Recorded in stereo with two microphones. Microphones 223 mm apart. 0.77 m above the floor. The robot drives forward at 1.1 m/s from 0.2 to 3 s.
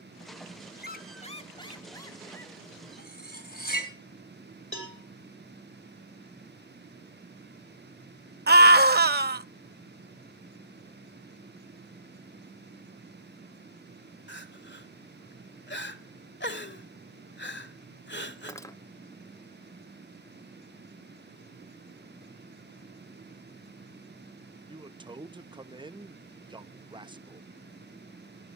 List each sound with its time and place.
0.8 s a squeak: 50° left (ahead or behind), 0.7 m; by 2.5 s 15° left (ahead or behind), 2.5 m
3.0 s cutlery clinking: 45° left (ahead or behind), 3.5 m
4.7 s a cowbell: 80° left, 3.5 m
8.5 s a scream: 50° right (ahead or behind), 0.7 m
14.3 s crying: 55° left (ahead or behind), 1.2 m
18.5 s cutlery clinking: 15° left (ahead or behind), 0.6 m
24.7 s a man speaking: 20° right (ahead or behind), 0.5 m